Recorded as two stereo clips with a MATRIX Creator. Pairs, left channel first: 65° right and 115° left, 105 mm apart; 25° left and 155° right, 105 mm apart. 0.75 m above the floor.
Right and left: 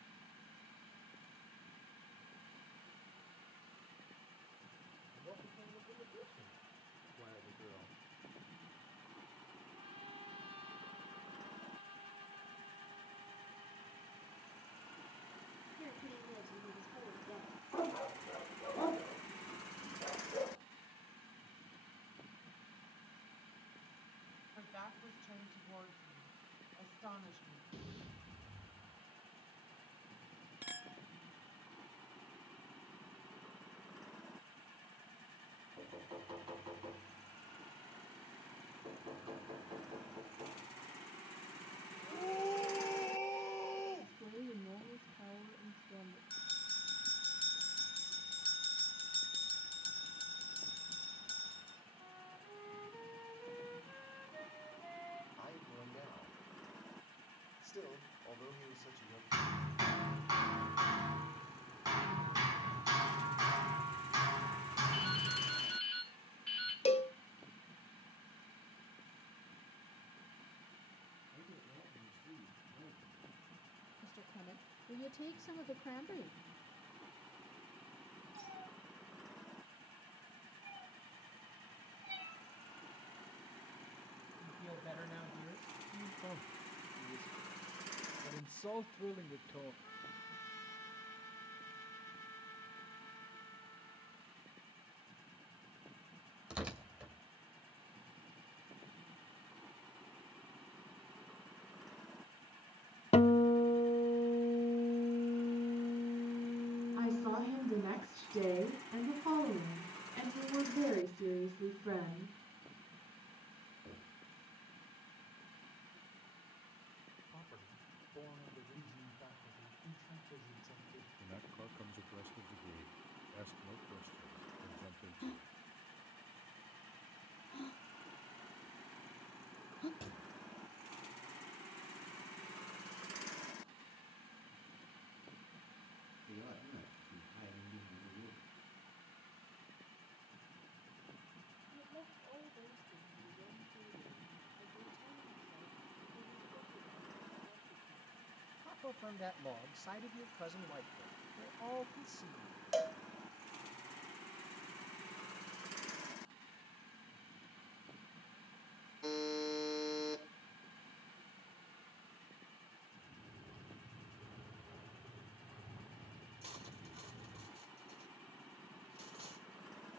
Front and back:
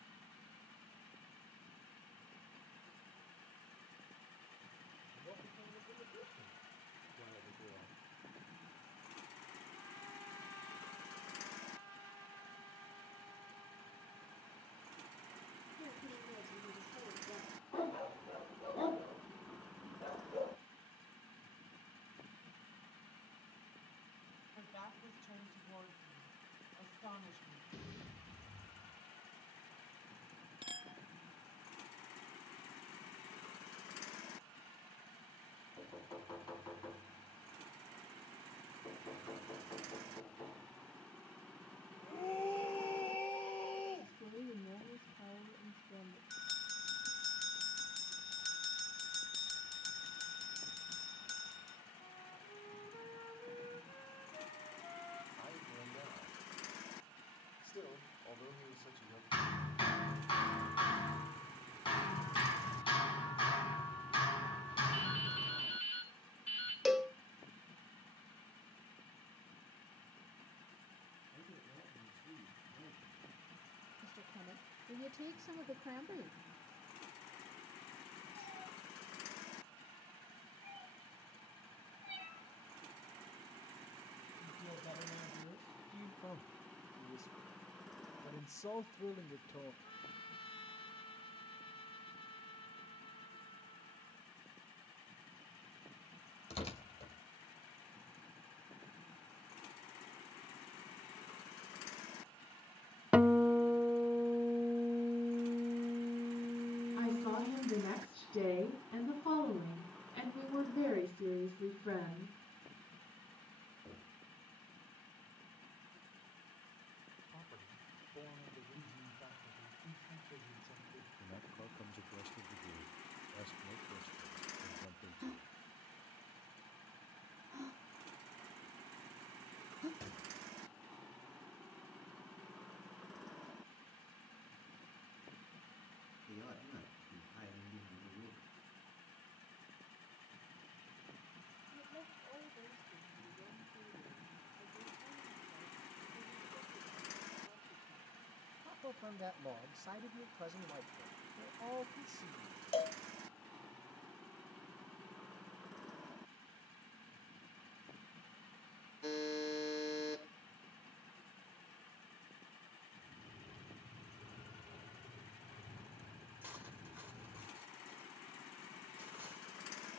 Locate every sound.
5.1 s a man speaking: 40° left, 3.5 m; by 7.9 s 25° left, 1.5 m
9.7 s a trumpet: 80° left, 3 m
15.8 s a woman speaking: 35° left, 6.5 m
17.7 s a dog barking: 5° right, 2 m
24.6 s a woman speaking: 30° left, 4.5 m
27.7 s an explosion: 80° left, 5.5 m
30.6 s a clink: straight behind, 0.8 m
35.8 s knocking: 70° left, 5 m
42.0 s a scream: 5° right, 3.5 m
44.0 s a woman speaking: 45° left, 1.3 m
46.3 s a bell: 65° right, 1.3 m
52.0 s a flute: 25° left, 4 m
55.4 s a man speaking: 10° right, 3.5 m
59.3 s hammering: 60° left, 6 m
64.9 s dripping: 15° left, 6.5 m
66.8 s a cowbell: 70° right, 0.7 m
71.3 s a man speaking: 65° left, 7.5 m
74.0 s a woman speaking: 115° right, 0.8 m
78.3 s a cat meowing: 50° left, 9 m
84.4 s a woman speaking: 20° left, 4.5 m
86.2 s a man speaking: 5° right, 0.8 m
89.8 s a trumpet: 10° right, 1.6 m
96.5 s tearing paper: 35° left, 2.5 m
103.1 s a guitar: 80° right, 0.6 m
107.0 s a woman speaking: 60° left, 8.5 m
113.8 s knocking: 90° left, 9.5 m
117.3 s a man speaking: 15° right, 3 m
121.2 s a man speaking: 45° left, 0.8 m
125.2 s a gasp: 95° right, 1.0 m
130.0 s a door slam: 85° left, 9.5 m
136.3 s a man speaking: 80° left, 6 m
141.7 s a woman speaking: 95° left, 2.5 m
148.7 s a man speaking: 155° right, 1.2 m
152.7 s a cowbell: 25° left, 0.7 m
159.0 s a buzzer: 20° left, 3 m
163.0 s snoring: 35° left, 8 m
166.4 s cutlery clinking: 130° left, 1.3 m